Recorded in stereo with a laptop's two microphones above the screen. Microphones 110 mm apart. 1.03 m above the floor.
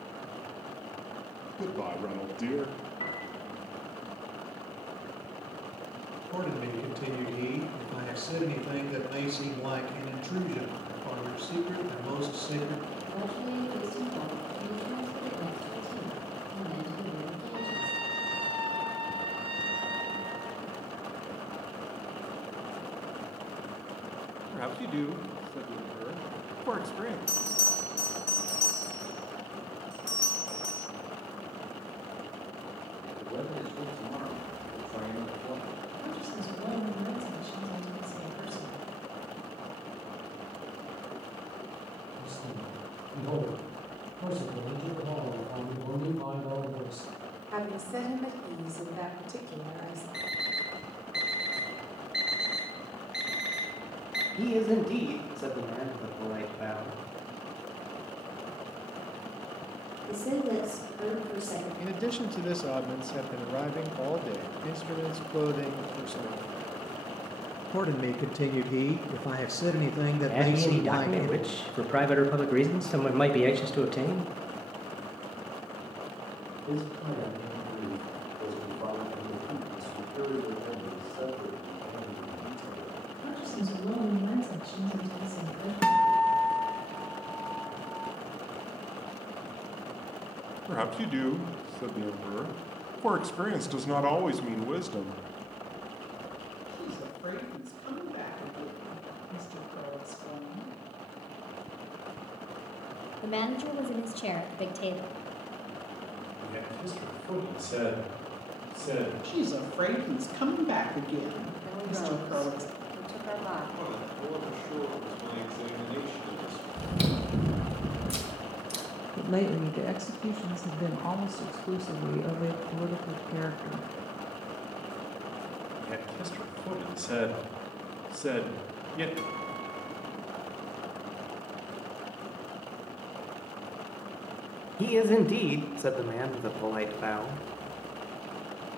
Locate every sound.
1.6 s a man speaking: 5° right (ahead or behind), 1.3 m
3.0 s a piano: 65° left (ahead or behind), 1.6 m
6.3 s a man speaking: 55° right (ahead or behind), 1.6 m
12.9 s a woman speaking: 55° right (ahead or behind), 3 m
17.5 s a trumpet: 50° right (ahead or behind), 0.9 m
24.5 s a man speaking: centre (ahead or behind), 0.6 m
27.3 s a bell: 70° right (ahead or behind), 3 m
33.0 s a man speaking: 15° left (ahead or behind), 2.5 m
36.0 s a woman speaking: 65° right (ahead or behind), 3 m
42.2 s a man speaking: 65° right (ahead or behind), 5 m
47.5 s a woman speaking: 25° right (ahead or behind), 2.5 m
50.1 s an alarm clock: 5° right (ahead or behind), 2.5 m
54.4 s a man speaking: 5° left (ahead or behind), 1.2 m
60.1 s a woman speaking: 25° right (ahead or behind), 2.0 m
61.8 s a man speaking: 5° left (ahead or behind), 0.6 m
67.7 s a man speaking: 25° left (ahead or behind), 0.5 m
70.3 s a man speaking: 5° left (ahead or behind), 0.7 m
76.7 s a man speaking: 85° right, 3 m
83.2 s a woman speaking: 55° left (ahead or behind), 2.5 m
85.8 s a guitar: 10° left (ahead or behind), 0.6 m
90.7 s a man speaking: 5° right (ahead or behind), 0.7 m
96.7 s a woman speaking: 60° left (ahead or behind), 4.5 m
103.2 s a woman speaking: 60° left (ahead or behind), 0.8 m
106.4 s a man speaking: 75° right (ahead or behind), 4 m
109.2 s a woman speaking: 55° right (ahead or behind), 1.6 m
111.6 s a woman speaking: 15° right (ahead or behind), 2 m
113.8 s a man speaking: 60° right (ahead or behind), 2.5 m
116.8 s chewing: 55° right (ahead or behind), 1.5 m
119.2 s a woman speaking: 25° left (ahead or behind), 0.6 m
125.8 s a man speaking: 10° right (ahead or behind), 1.3 m
129.2 s a guitar: 45° right (ahead or behind), 1.0 m
134.8 s a man speaking: 15° left (ahead or behind), 0.5 m